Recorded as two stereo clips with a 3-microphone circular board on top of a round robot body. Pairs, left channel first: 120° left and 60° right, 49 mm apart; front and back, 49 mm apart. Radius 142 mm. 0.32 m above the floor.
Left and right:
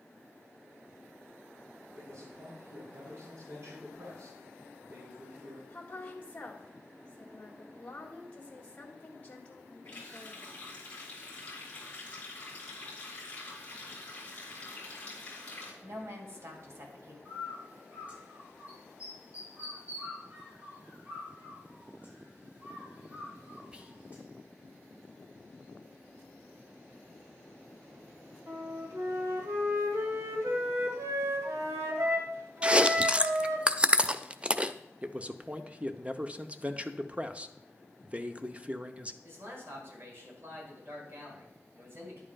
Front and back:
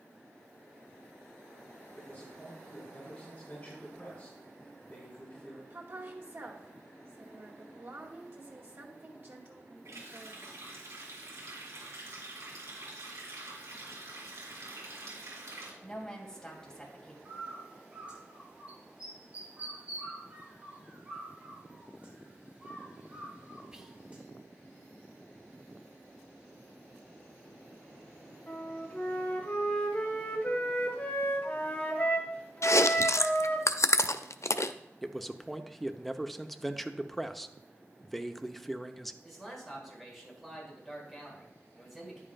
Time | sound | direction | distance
1.9 | a man speaking | 75° right | 5 m
5.7 | a woman speaking | straight behind | 1.9 m
9.8 | a running tap | 175° right | 4.5 m
15.8 | a woman speaking | 80° right | 2.5 m
17.2 | a bird | 120° right | 5 m
23.7 | whispering | 115° right | 1.7 m
28.5 | a flute | 65° right | 2.5 m
32.6 | chewing | 5° left | 0.5 m
35.0 | a man speaking | 85° right | 0.9 m
39.2 | a man speaking | 95° right | 5 m